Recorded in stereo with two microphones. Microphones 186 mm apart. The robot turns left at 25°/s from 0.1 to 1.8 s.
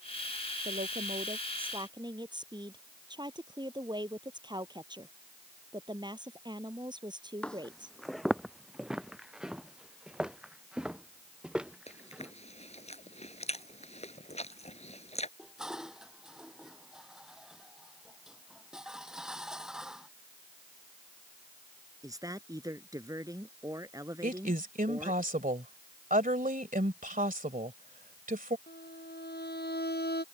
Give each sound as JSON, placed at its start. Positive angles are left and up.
{"t": 0.7, "sound": "a woman speaking", "side_deg": -50}
{"t": 7.4, "sound": "footsteps", "side_deg": 5}
{"t": 11.9, "sound": "chewing", "side_deg": 35}
{"t": 15.4, "sound": "dishes clattering", "side_deg": -5}
{"t": 22.0, "sound": "a woman speaking", "side_deg": -20}
{"t": 24.2, "sound": "a woman speaking", "side_deg": -50}
{"t": 28.7, "sound": "a violin", "side_deg": 65}